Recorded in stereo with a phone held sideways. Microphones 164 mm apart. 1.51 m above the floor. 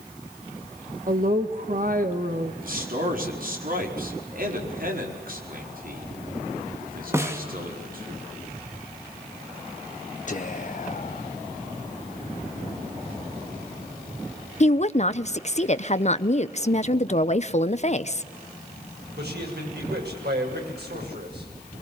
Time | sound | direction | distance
1.1 | a woman speaking | 55° right (ahead or behind) | 1.3 m
2.6 | a man speaking | 60° right (ahead or behind) | 4.5 m
7.1 | a snare drum | 15° right (ahead or behind) | 2 m
10.3 | whispering | 50° left (ahead or behind) | 0.7 m
14.6 | a woman speaking | 45° left (ahead or behind) | 0.6 m
19.2 | a man speaking | 85° right | 6.5 m